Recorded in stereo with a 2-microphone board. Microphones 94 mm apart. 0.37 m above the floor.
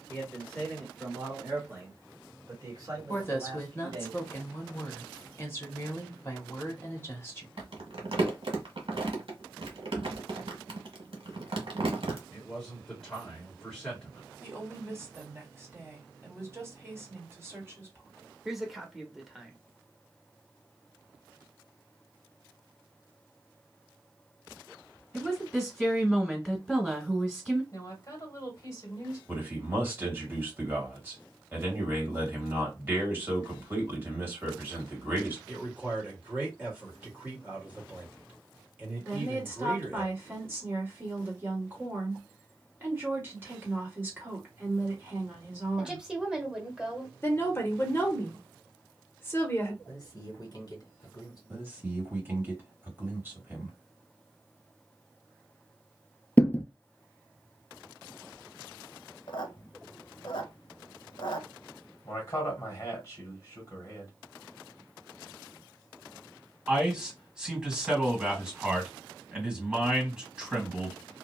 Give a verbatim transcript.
He had been saving it for a model airplane, but the excitement Porthos, who had not spoken one word, answered merely by a word and a gesture. It wasn't the time for sentiment. He only missed them next day, and was just hastening to search his pocket. Here's a copy of the Time. It was at this very moment that Bella, who was skimming... Now, I've got a little piece of news. What if he must introduce the gods? At any rate, let him not dare so completely to misrepresent the greatest... It required a great effort to creep out of the blanket. And it then they had stopped by a fence near a field of young corn, and George had taken off his coat and let it hang on his arm. A gypsy woman wouldn't go. Then nobody would know me. Sylvia... Let's see if we can get a glimpse. Let's see if we can get a glimpse of him. When I caught up my hat, she shook her head. Ice seemed to settle about his heart, and his mind trembled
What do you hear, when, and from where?
0.1 s a man speaking: 25° left (ahead or behind), 1.2 m; by 4.1 s 50° right (ahead or behind), 2.0 m
3.1 s a woman speaking: 30° left (ahead or behind), 1.0 m
7.6 s crumpling: 80° right, 1.2 m
12.3 s a man speaking: 10° left (ahead or behind), 1.5 m
14.4 s a woman speaking: 30° right (ahead or behind), 1.4 m
18.4 s a man speaking: 5° right (ahead or behind), 0.8 m
25.1 s a woman speaking: 5° right (ahead or behind), 1.4 m
27.7 s a woman speaking: 40° left (ahead or behind), 1.8 m
29.3 s a man speaking: 25° right (ahead or behind), 2.0 m
35.5 s a man speaking: 20° right (ahead or behind), 1.4 m
39.0 s a woman speaking: 25° right (ahead or behind), 1.4 m
45.8 s a woman speaking: 10° right (ahead or behind), 1.2 m
47.2 s a woman speaking: 25° left (ahead or behind), 0.9 m
49.9 s a man speaking: 45° left (ahead or behind), 1.7 m
51.5 s a man speaking: 20° right (ahead or behind), 2 m
56.4 s a thud: 20° left (ahead or behind), 0.5 m
59.3 s a squeak: 65° left (ahead or behind), 0.7 m
62.0 s a man speaking: 40° left (ahead or behind), 2.0 m
66.7 s a man speaking: 5° right (ahead or behind), 2.5 m